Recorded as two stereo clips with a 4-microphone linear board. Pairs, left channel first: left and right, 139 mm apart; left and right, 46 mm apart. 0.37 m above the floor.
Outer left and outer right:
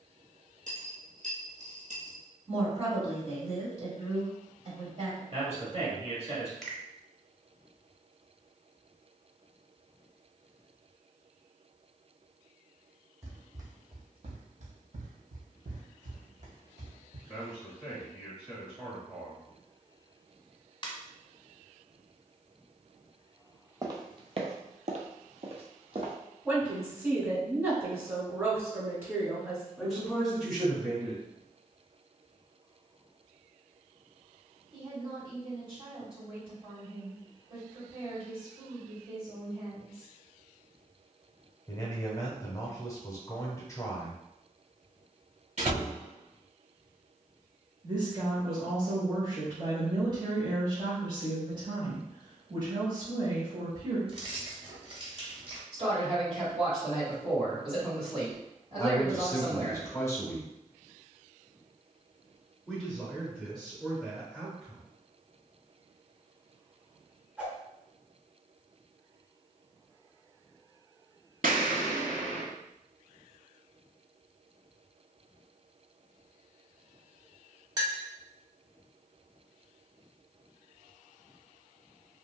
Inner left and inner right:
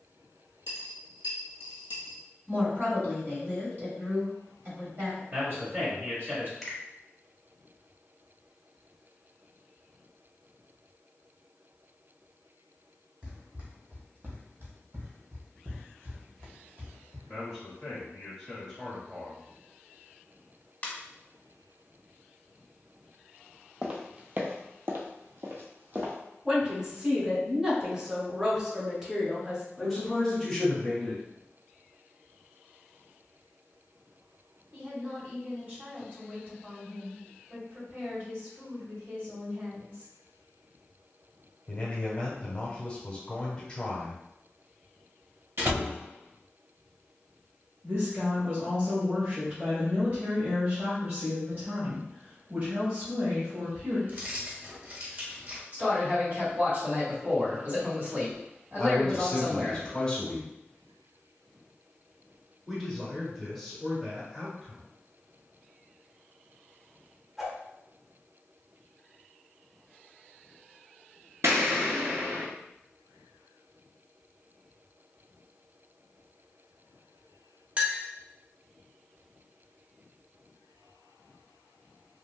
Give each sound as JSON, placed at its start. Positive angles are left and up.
{"t": 0.7, "sound": "a dropped coin", "side_deg": -65, "distance_m": 1.4}
{"t": 2.5, "sound": "a woman speaking", "side_deg": -50, "distance_m": 1.6}
{"t": 5.3, "sound": "a man speaking", "side_deg": -45, "distance_m": 1.7}
{"t": 6.6, "sound": "a finger snap", "side_deg": 5, "distance_m": 1.0}
{"t": 13.2, "sound": "running footsteps", "side_deg": -20, "distance_m": 1.3}
{"t": 17.3, "sound": "a man speaking", "side_deg": -5, "distance_m": 1.2}
{"t": 20.8, "sound": "a ringtone", "side_deg": 35, "distance_m": 0.8}
{"t": 23.8, "sound": "footsteps", "side_deg": -25, "distance_m": 0.7}
{"t": 26.4, "sound": "a woman speaking", "side_deg": -20, "distance_m": 1.3}
{"t": 29.8, "sound": "a man speaking", "side_deg": 0, "distance_m": 1.5}
{"t": 34.7, "sound": "a woman speaking", "side_deg": -45, "distance_m": 1.9}
{"t": 41.7, "sound": "a man speaking", "side_deg": 25, "distance_m": 0.9}
{"t": 45.6, "sound": "a door slam", "side_deg": -55, "distance_m": 1.6}
{"t": 47.8, "sound": "a woman speaking", "side_deg": -35, "distance_m": 1.1}
{"t": 54.1, "sound": "keys jangling", "side_deg": -40, "distance_m": 0.8}
{"t": 55.7, "sound": "a man speaking", "side_deg": -45, "distance_m": 1.9}
{"t": 58.8, "sound": "a man speaking", "side_deg": 20, "distance_m": 0.8}
{"t": 62.7, "sound": "a man speaking", "side_deg": -5, "distance_m": 0.9}
{"t": 67.4, "sound": "a whoosh", "side_deg": -10, "distance_m": 0.8}
{"t": 71.4, "sound": "an explosion", "side_deg": -80, "distance_m": 0.9}
{"t": 77.8, "sound": "a clink", "side_deg": -30, "distance_m": 0.7}